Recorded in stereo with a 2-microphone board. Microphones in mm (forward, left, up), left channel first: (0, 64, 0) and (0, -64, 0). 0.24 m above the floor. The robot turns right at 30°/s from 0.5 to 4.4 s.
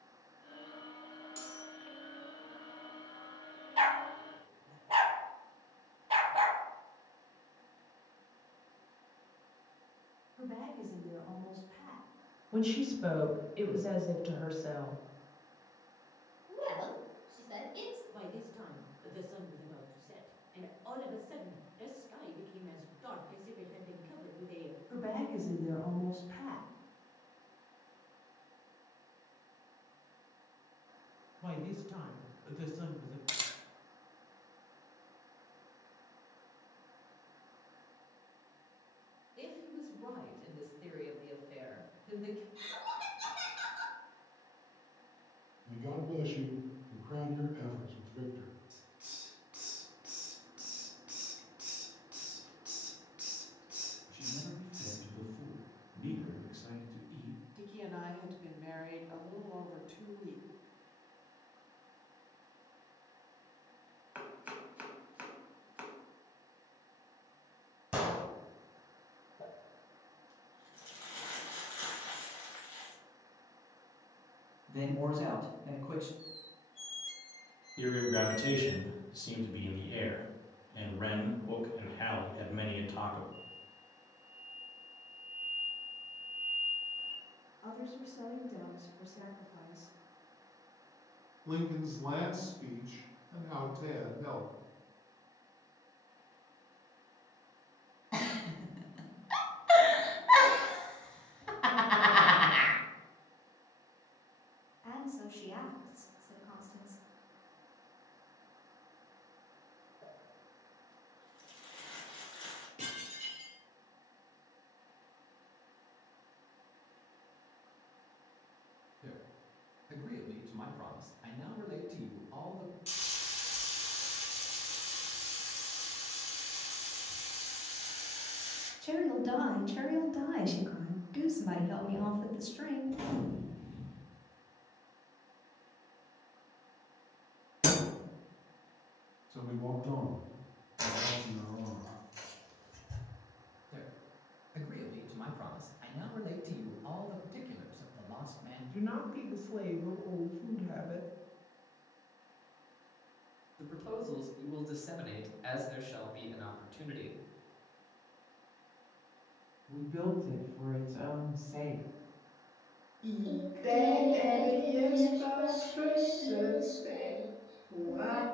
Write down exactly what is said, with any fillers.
When she spoke, it was as if to herself. Well, she said, it's. By this time, the sun was about to set, and all of a sudden, the sky became as dark as if it had been covered with a. Her bag is in there almost packed. By this time, the sun was. A- If he was right in this theory of the affair, then the May God bless you and crown your efforts with victory. She never be fed to the full, neither excited to eat. Dickie and I had been married a little over two weeks. Then oars out, and a quick. Theory of gravitation seemed to be in the air, and Wren, Hook, and Halley had many a talk about. Others were selling doves for sacrifice. Lincoln's last speech and how Tad helped. And so she acts, said Constance. Agreeably to my promise, I now relate to you all the. Cherry'll die, Cherry'll die, she cried. Do somebody help me off with the string. So we walked on, unfastening our arms. There. Agreeably to my promise, I now relate to you all the particulars of the lost man. Do not be the slave of old food habit. The proposals we will disseminate as there shall be an opportunity. We built it for its own sake. I kväll är det gästars fröjsens kväll.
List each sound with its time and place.
1.4 s cutlery clinking: 20° left (ahead or behind), 1.1 m; by 1.7 s 10° left (ahead or behind), 1.1 m
3.8 s a dog barking: 50° right (ahead or behind), 0.6 m
10.4 s a woman speaking: 25° right (ahead or behind), 1.9 m
12.5 s a woman speaking: 5° right (ahead or behind), 1.0 m
16.5 s a woman speaking: 35° right (ahead or behind), 1.4 m
18.1 s a woman speaking: 10° right (ahead or behind), 1.4 m
24.9 s a woman speaking: 20° left (ahead or behind), 1.3 m
31.4 s a woman speaking: 5° right (ahead or behind), 1.0 m
33.3 s a camera shutter: 40° right (ahead or behind), 0.5 m
39.4 s a woman speaking: 5° right (ahead or behind), 1.4 m
42.5 s laughter: 50° right (ahead or behind), 1.6 m
45.6 s a man speaking: 35° right (ahead or behind), 1.8 m
48.7 s a hiss: 10° right (ahead or behind), 0.9 m
54.1 s a man speaking: 30° left (ahead or behind), 1.3 m
57.5 s a woman speaking: 10° right (ahead or behind), 1.2 m
64.2 s chopping: 10° right (ahead or behind), 0.7 m
67.9 s a gunshot: 10° right (ahead or behind), 1.3 m
69.4 s crumpling: 25° left (ahead or behind), 1.9 m
74.7 s a man speaking: 25° right (ahead or behind), 2.0 m
76.2 s a squeak: 55° right (ahead or behind), 0.7 m
77.8 s a man speaking: 30° left (ahead or behind), 1.1 m
83.3 s an explosion: 40° left (ahead or behind), 2 m
87.6 s a woman speaking: 60° left (ahead or behind), 1.9 m
91.5 s a man speaking: 25° right (ahead or behind), 1.8 m
98.1 s a giggle: 5° left (ahead or behind), 0.8 m
104.8 s a woman speaking: 20° left (ahead or behind), 1.3 m
110.0 s crumpling: 35° left (ahead or behind), 1.6 m
112.8 s dishes clattering: 65° right (ahead or behind), 2 m
119.0 s a man speaking: 10° right (ahead or behind), 1.6 m
122.9 s frying: 60° left (ahead or behind), 1.2 m
128.8 s a woman speaking: centre (ahead or behind), 1.3 m
132.9 s a gunshot: 55° right (ahead or behind), 1.8 m
137.6 s breaking glass: 80° left, 1.3 m
139.3 s a man speaking: 25° right (ahead or behind), 1.0 m
140.8 s a splash: 30° right (ahead or behind), 1.6 m
143.7 s a man speaking: 20° right (ahead or behind), 0.9 m
148.7 s a woman speaking: 5° left (ahead or behind), 0.9 m
153.6 s a man speaking: centre (ahead or behind), 1.3 m
159.7 s a woman speaking: 15° right (ahead or behind), 1.5 m
163.0 s singing: 25° right (ahead or behind), 1.1 m